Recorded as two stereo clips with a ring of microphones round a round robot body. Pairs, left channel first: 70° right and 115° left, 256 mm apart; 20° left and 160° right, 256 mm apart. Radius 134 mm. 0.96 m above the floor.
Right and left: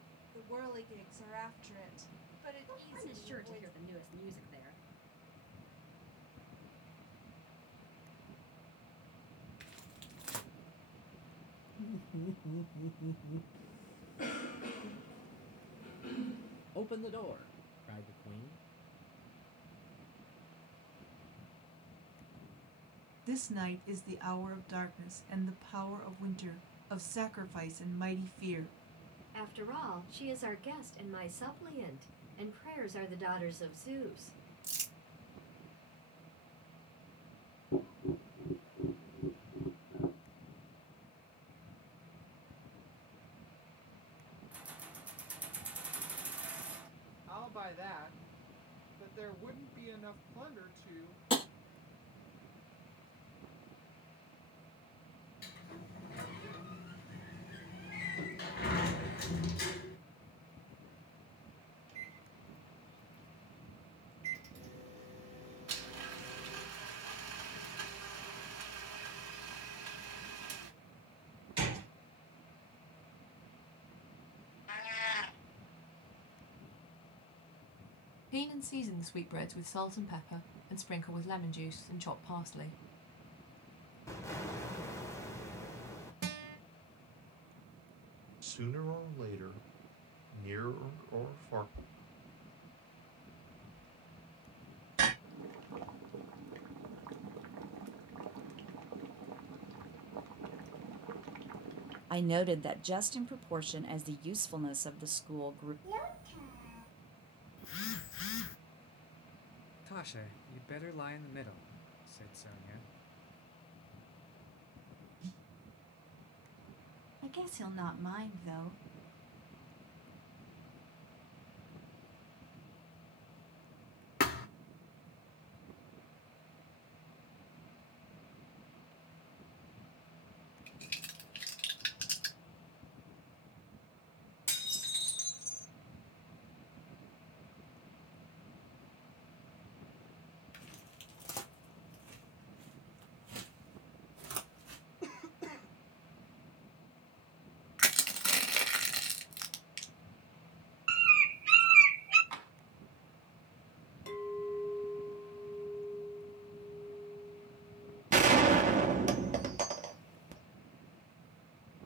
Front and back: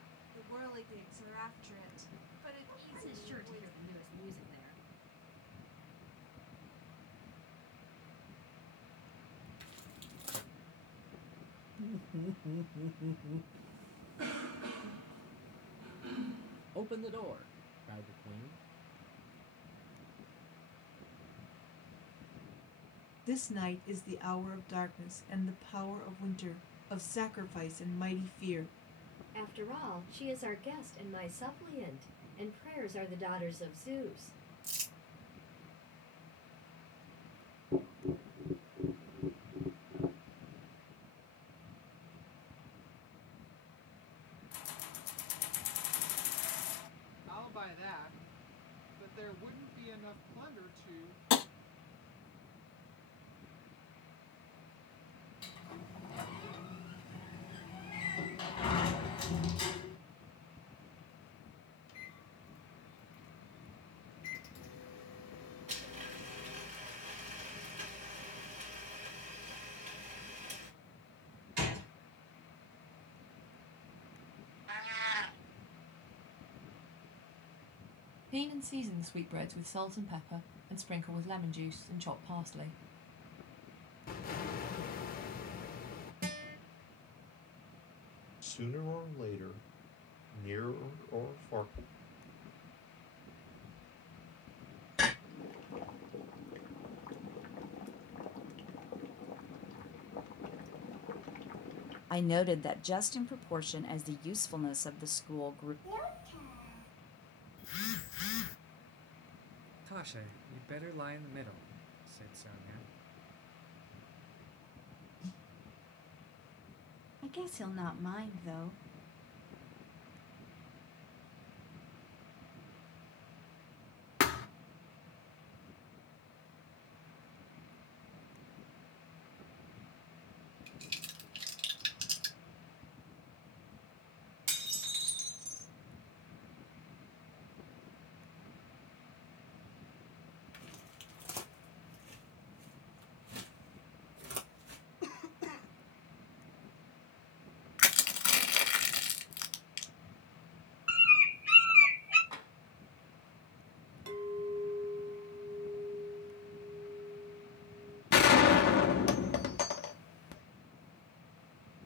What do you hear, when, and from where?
0.3 s a woman speaking: 170° left, 1.9 m
2.7 s a woman speaking: 170° left, 2 m
9.6 s footsteps: 165° right, 0.9 m
11.8 s laughter: 100° right, 1.1 m
13.5 s a cough: 130° right, 1.1 m
16.8 s a man speaking: 110° right, 0.5 m
23.3 s a woman speaking: 85° left, 1.4 m
29.3 s a woman speaking: 140° left, 1.7 m
34.6 s crumpling: 165° right, 2 m
37.7 s tapping: 100° right, 0.9 m
44.5 s keys jangling: 30° left, 0.6 m
47.3 s a woman speaking: 170° right, 1.5 m
51.3 s tapping: 5° left, 0.9 m
55.4 s a sliding door: 40° right, 1.0 m
61.9 s a microwave: 50° left, 1.1 m
65.7 s a blender: 140° left, 1.6 m
71.6 s a gunshot: straight behind, 2.5 m
74.7 s a cat meowing: 120° right, 0.6 m
78.3 s a woman speaking: 90° right, 1.1 m
84.1 s an explosion: 5° left, 0.9 m
86.2 s a guitar: 150° left, 0.9 m
88.4 s a man speaking: 85° left, 1.2 m
91.7 s knocking: 115° left, 1.5 m
95.2 s boiling: 85° left, 0.7 m
102.1 s a woman speaking: 70° left, 0.6 m
105.8 s a child speaking: straight behind, 2 m
107.6 s a phone buzzing: 25° right, 0.5 m
109.9 s a man speaking: 115° right, 0.6 m
115.2 s a snare drum: 100° left, 1.3 m
117.2 s a woman speaking: 115° left, 1.4 m
124.2 s a thud: 20° right, 0.6 m
130.7 s a crack: 140° right, 0.5 m
134.5 s dishes clattering: 150° right, 1.5 m
140.5 s footsteps: 55° right, 1.0 m; by 144.8 s 155° left, 1.9 m
145.0 s a cough: 25° left, 0.7 m
147.8 s crushing: 20° left, 1.3 m
150.9 s a bird: 120° left, 0.9 m
152.3 s tapping: 125° left, 1.4 m
154.1 s a clink: 125° right, 1.6 m
158.1 s a gunshot: 60° left, 0.9 m